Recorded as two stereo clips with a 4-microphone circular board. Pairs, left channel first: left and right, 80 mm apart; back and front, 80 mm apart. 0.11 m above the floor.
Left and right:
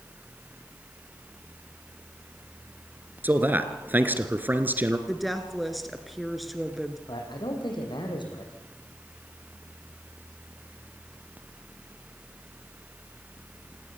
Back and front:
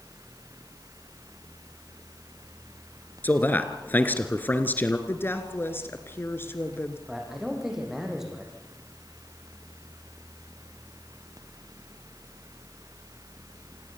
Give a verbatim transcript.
So that, thanks to her friend's general... The death list appears to have been... But I don't think it matters much.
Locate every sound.
3.2 s a man speaking: 135° right, 1.4 m
5.1 s a woman speaking: straight behind, 1.5 m
7.1 s a man speaking: 85° left, 5 m